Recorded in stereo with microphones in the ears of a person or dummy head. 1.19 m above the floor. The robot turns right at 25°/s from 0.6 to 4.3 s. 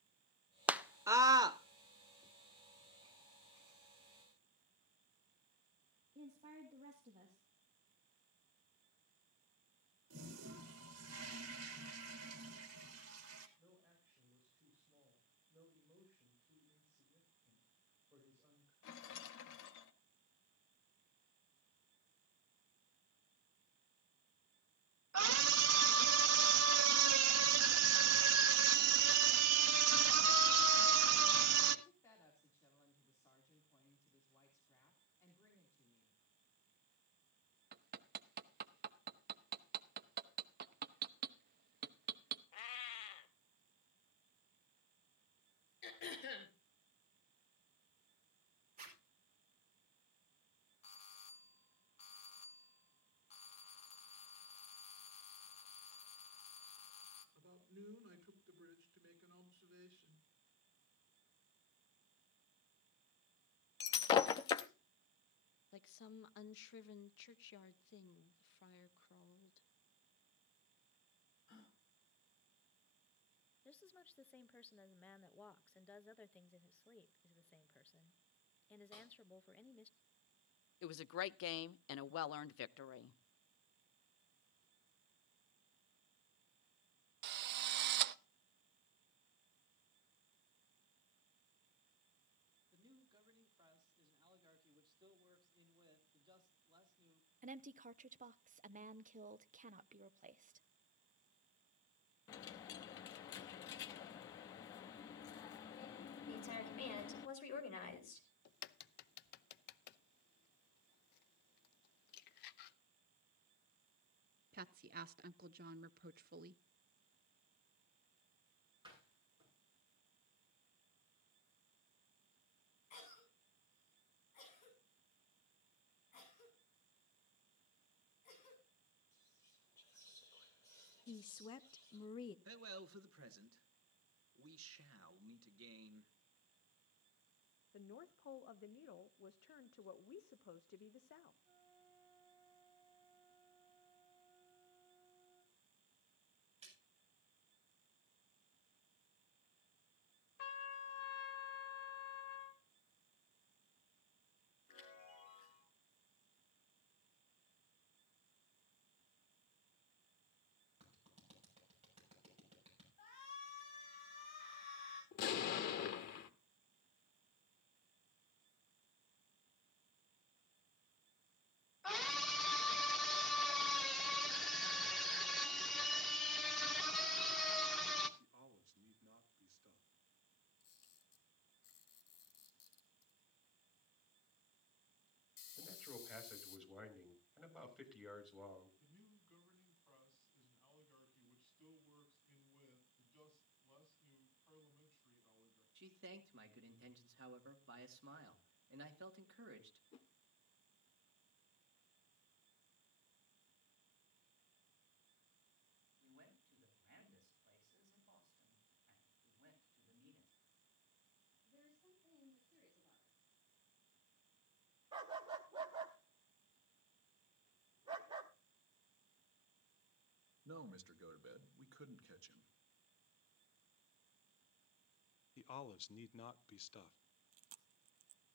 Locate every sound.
0.7 s a scream: 10° right (ahead or behind), 0.6 m; by 1.6 s 25° right (ahead or behind), 0.6 m
6.2 s a woman speaking: 35° right (ahead or behind), 2 m
10.1 s a toilet flushing: 80° right, 2.5 m
13.6 s a man speaking: 10° right (ahead or behind), 6 m
18.8 s a rattle: 65° left (ahead or behind), 1.7 m
25.1 s a scream: 80° right, 1.9 m
31.9 s a woman speaking: 15° left (ahead or behind), 3 m
37.7 s hammering: 50° right (ahead or behind), 0.8 m
42.5 s a cat meowing: 35° left (ahead or behind), 1.1 m
45.8 s throat clearing: 55° left (ahead or behind), 4 m
48.8 s a zipper: 45° right (ahead or behind), 4.5 m
50.8 s a doorbell: 30° left (ahead or behind), 1.2 m
57.4 s a man speaking: 60° right (ahead or behind), 4.5 m
63.8 s breaking glass: 20° left (ahead or behind), 0.8 m
65.7 s a woman speaking: 65° left (ahead or behind), 1.1 m
71.5 s a gasp: 60° left (ahead or behind), 4.5 m
73.7 s a woman speaking: 10° left (ahead or behind), 0.9 m
78.9 s a snare drum: 30° left (ahead or behind), 5.5 m
80.8 s a woman speaking: 75° left (ahead or behind), 0.7 m
87.2 s a drill: 55° right (ahead or behind), 0.6 m
92.7 s a man speaking: 25° right (ahead or behind), 3 m
97.4 s a woman speaking: 40° right (ahead or behind), 0.6 m
102.3 s a dropped coin: 20° left (ahead or behind), 0.6 m
106.3 s a woman speaking: 45° left (ahead or behind), 5 m
108.5 s a crack: 55° left (ahead or behind), 0.8 m
114.5 s a woman speaking: 45° right (ahead or behind), 0.6 m
118.8 s a door slam: 25° right (ahead or behind), 10 m
122.9 s a cough: 40° left (ahead or behind), 8.5 m
129.1 s whispering: 15° left (ahead or behind), 5 m
131.1 s a woman speaking: 20° left (ahead or behind), 0.6 m
132.4 s a man speaking: 70° right (ahead or behind), 1.2 m
137.7 s a woman speaking: 50° left (ahead or behind), 0.8 m
141.4 s a flute: 30° right (ahead or behind), 4.5 m
146.6 s a splash: 35° right (ahead or behind), 8.5 m
150.4 s a trumpet: 50° left (ahead or behind), 2.5 m
154.7 s a chime: 40° left (ahead or behind), 6 m
160.8 s a clap: 35° right (ahead or behind), 6.5 m
163.0 s a shout: 45° left (ahead or behind), 9.5 m
165.1 s an explosion: 55° left (ahead or behind), 1.4 m
171.8 s a scream: centre (ahead or behind), 2.5 m
178.2 s a man speaking: 65° right (ahead or behind), 2 m
180.6 s a camera shutter: 60° left (ahead or behind), 2.5 m
185.6 s a man speaking: 5° right (ahead or behind), 6.5 m
188.8 s a man speaking: 5° left (ahead or behind), 8.5 m
195.8 s a man speaking: 60° right (ahead or behind), 2.5 m
199.9 s a whoosh: 25° left (ahead or behind), 0.7 m
206.0 s a man speaking: 50° right (ahead or behind), 8 m
211.4 s a woman speaking: 10° left (ahead or behind), 9 m
214.9 s a dog barking: 25° right (ahead or behind), 0.8 m
220.4 s a man speaking: 65° right (ahead or behind), 1.5 m
225.4 s a man speaking: 30° left (ahead or behind), 0.6 m
227.3 s chewing: 40° right (ahead or behind), 0.6 m